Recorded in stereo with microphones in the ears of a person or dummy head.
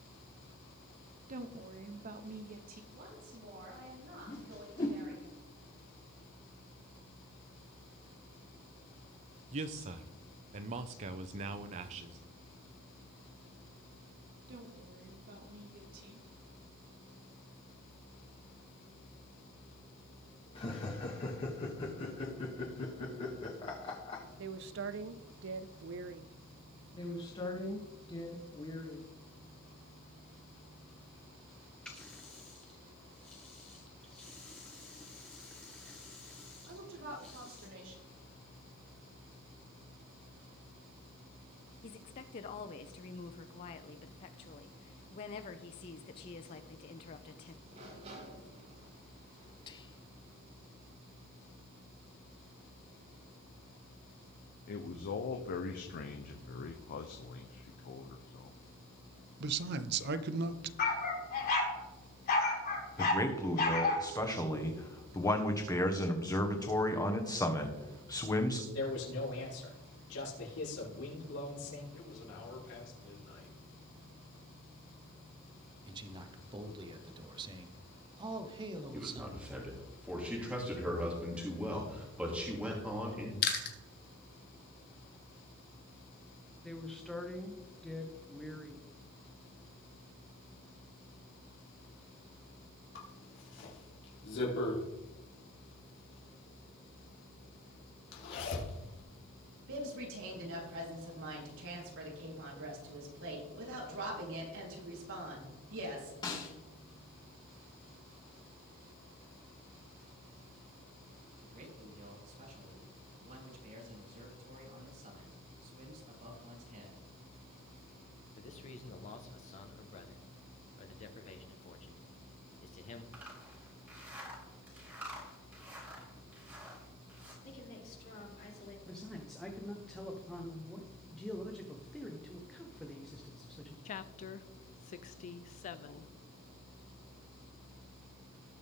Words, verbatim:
Don't worry about me, Yeti. Once more, I am not going to marry you. Yes, son, and Moscow is now in ashes. Don't worry about me, Yeti. They were starting, dead, weary. They were starting, dead, weary. I looked about consternation. He's expected always to remove her quietly but effectually, whenever he sees that she is likely to interrupt a tip. It was all very strange and very puzzling, she told herself. Besides, I could not... The Great Blue Hill, especially, the one which bears an observatory on its summit, swims... There was no answer, just the hiss of wind-blown sand. It was an hour past midnight. And she knocked boldly at the door, saying, "All hail, old He was son." Not offended, for she trusted her husband too well, but she went on in... They were starting, dead, weary. Zipper. Bibbs retained enough presence of mind to transfer the capon dress to his plate without dropping it and to respond, yes. Great Blue Hill, especially, one which bears an observatory on its summit, swims above one's head. For this reason, the loss of a son or brother, or the deprivation of fortune, is to him... They can make strong, isolated... Besides, I cannot tell upon what geological theory to account for the existence of such a... Chapter sixty-seven.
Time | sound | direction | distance
1.3 | a woman speaking | 45° right (ahead or behind) | 1.0 m
2.9 | a woman speaking | 70° right (ahead or behind) | 4 m
4.3 | a whoosh | 20° left (ahead or behind) | 1.5 m
9.5 | a man speaking | 30° right (ahead or behind) | 0.7 m
14.5 | a woman speaking | 60° right (ahead or behind) | 2.5 m
20.6 | laughter | 30° left (ahead or behind) | 1.7 m
24.4 | a woman speaking | 60° right (ahead or behind) | 0.7 m
26.9 | a woman speaking | 30° left (ahead or behind) | 3 m
31.9 | a running tap | 5° left (ahead or behind) | 0.9 m
36.7 | a woman speaking | 80° right | 4 m
41.8 | a woman speaking | 25° left (ahead or behind) | 0.7 m
47.7 | a sliding door | 45° right (ahead or behind) | 6 m
49.7 | whispering | 25° left (ahead or behind) | 0.8 m
54.7 | a man speaking | 55° left (ahead or behind) | 0.9 m
59.4 | a man speaking | 65° right (ahead or behind) | 0.8 m
60.8 | a dog barking | 50° left (ahead or behind) | 2 m
63.0 | a man speaking | 20° left (ahead or behind) | 1.5 m
68.7 | a man speaking | 80° left | 5 m
71.9 | a man speaking | 70° left (ahead or behind) | 4.5 m
75.9 | a man speaking | 30° right (ahead or behind) | 1.2 m
78.9 | a man speaking | 10° right (ahead or behind) | 2.5 m
83.4 | chewing | 55° left (ahead or behind) | 1.2 m
86.6 | a woman speaking | 5° left (ahead or behind) | 1.5 m
93.0 | a zipper | 65° left (ahead or behind) | 3 m
99.7 | a woman speaking | 80° right | 4 m
106.2 | a snare drum | 20° left (ahead or behind) | 3.5 m
111.4 | a man speaking | 50° right (ahead or behind) | 3.5 m
118.4 | a man speaking | 40° left (ahead or behind) | 1.3 m
123.1 | a zipper | 15° right (ahead or behind) | 4 m
127.4 | a woman speaking | 55° left (ahead or behind) | 4 m
128.9 | a man speaking | centre (ahead or behind) | 1.1 m
133.8 | a woman speaking | 45° left (ahead or behind) | 0.7 m